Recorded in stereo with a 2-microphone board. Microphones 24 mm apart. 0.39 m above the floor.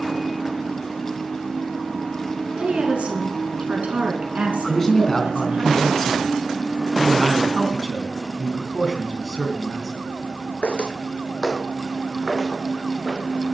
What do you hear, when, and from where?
2.6 s a woman speaking: 55° right (ahead or behind), 4.5 m; by 5.6 s 75° right (ahead or behind), 5 m
4.6 s a man speaking: 15° left (ahead or behind), 3.5 m
7.0 s a man speaking: 25° left (ahead or behind), 3.5 m
10.6 s footsteps: 60° left (ahead or behind), 1.0 m; by 13.6 s 30° right (ahead or behind), 2.5 m